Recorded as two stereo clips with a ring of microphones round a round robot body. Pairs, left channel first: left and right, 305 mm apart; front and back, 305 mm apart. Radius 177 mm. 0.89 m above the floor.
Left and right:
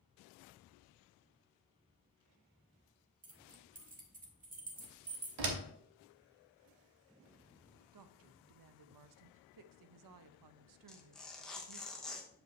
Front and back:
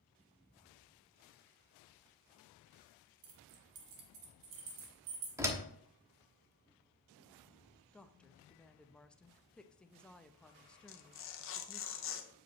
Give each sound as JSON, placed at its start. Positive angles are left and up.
{"t": 3.2, "sound": "keys jangling", "azimuth_deg": -155, "distance_m": 1.3}
{"t": 5.4, "sound": "a door slam", "azimuth_deg": -100, "distance_m": 1.1}
{"t": 7.9, "sound": "a woman speaking", "azimuth_deg": -85, "distance_m": 0.7}
{"t": 10.9, "sound": "tearing paper", "azimuth_deg": 5, "distance_m": 0.9}